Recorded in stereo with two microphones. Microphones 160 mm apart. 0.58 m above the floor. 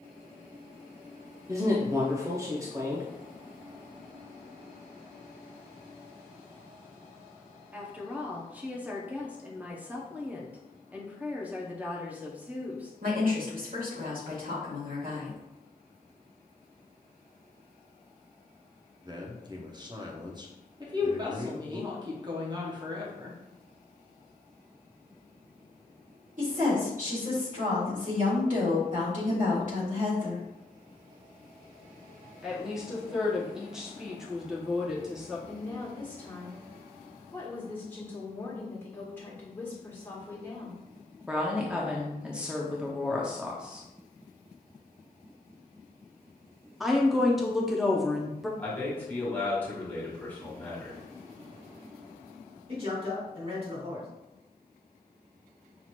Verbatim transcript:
"Isn't it wonderful?" she exclaimed. "After all, she is our guest and my suppliant, and prayers are the daughters of Zeus." My interest was first roused by talk among our guide. Then came a silence. "If you bustle me, I'll keep going on forever." "He says she's as strong as a young doe bounding about on the heather." At least a third of each speech was devoted to something. And now this time, what was this gentle warning that the oak tried to whisper softly down? "Brown in the oven and served with Aurora sauce." "I am going to look it over and..." I begged to be allowed to relate a personal matter. He jumped up and ran to the horse.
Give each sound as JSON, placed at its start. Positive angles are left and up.
{"t": 1.5, "sound": "a man speaking", "side_deg": -20, "distance_m": 0.6}
{"t": 7.7, "sound": "a woman speaking", "side_deg": -10, "distance_m": 0.6}
{"t": 13.0, "sound": "a woman speaking", "side_deg": -60, "distance_m": 1.7}
{"t": 19.0, "sound": "a man speaking", "side_deg": -25, "distance_m": 0.7}
{"t": 20.8, "sound": "a woman speaking", "side_deg": -25, "distance_m": 0.8}
{"t": 26.4, "sound": "a woman speaking", "side_deg": -55, "distance_m": 2.0}
{"t": 32.4, "sound": "a woman speaking", "side_deg": -5, "distance_m": 0.9}
{"t": 35.5, "sound": "a woman speaking", "side_deg": 10, "distance_m": 1.5}
{"t": 41.3, "sound": "a woman speaking", "side_deg": -5, "distance_m": 0.7}
{"t": 46.8, "sound": "a woman speaking", "side_deg": 0, "distance_m": 0.6}
{"t": 48.6, "sound": "a man speaking", "side_deg": 10, "distance_m": 1.7}
{"t": 52.7, "sound": "a man speaking", "side_deg": -40, "distance_m": 2.0}